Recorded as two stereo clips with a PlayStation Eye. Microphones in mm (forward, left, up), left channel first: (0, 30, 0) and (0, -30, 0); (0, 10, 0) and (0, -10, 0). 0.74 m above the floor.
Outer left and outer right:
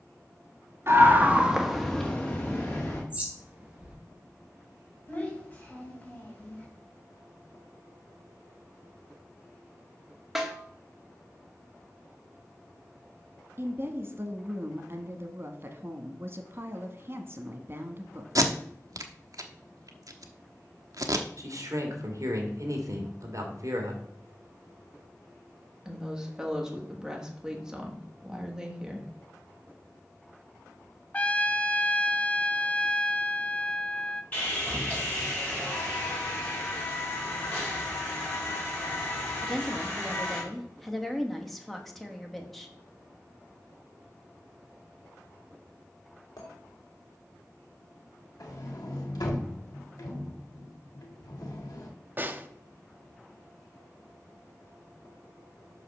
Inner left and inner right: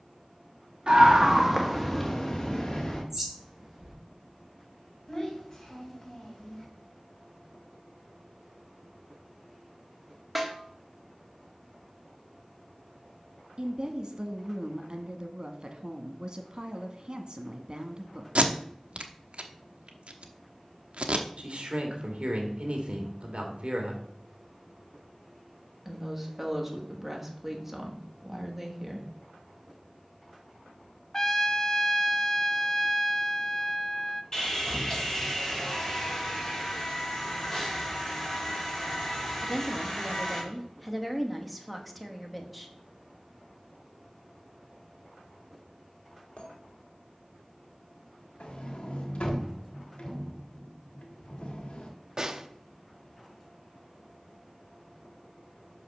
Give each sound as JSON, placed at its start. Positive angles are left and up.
{"t": 0.9, "sound": "a scream", "side_deg": -45, "distance_m": 1.6}
{"t": 3.1, "sound": "a bird", "side_deg": -15, "distance_m": 4.5}
{"t": 5.1, "sound": "a child speaking", "side_deg": 25, "distance_m": 4.5}
{"t": 10.3, "sound": "a snare drum", "side_deg": -5, "distance_m": 1.4}
{"t": 13.6, "sound": "a woman speaking", "side_deg": -40, "distance_m": 1.1}
{"t": 18.4, "sound": "tape being pulled", "side_deg": -70, "distance_m": 0.8}
{"t": 21.4, "sound": "a man speaking", "side_deg": -65, "distance_m": 1.9}
{"t": 25.9, "sound": "a woman speaking", "side_deg": -10, "distance_m": 1.5}
{"t": 31.1, "sound": "a trumpet", "side_deg": 30, "distance_m": 0.5}
{"t": 34.3, "sound": "sawing", "side_deg": 25, "distance_m": 3.5}
{"t": 39.4, "sound": "a woman speaking", "side_deg": 0, "distance_m": 1.0}
{"t": 46.4, "sound": "a clink", "side_deg": 75, "distance_m": 2.5}
{"t": 48.4, "sound": "a sliding door", "side_deg": 85, "distance_m": 1.5}
{"t": 52.2, "sound": "a snare drum", "side_deg": -30, "distance_m": 0.6}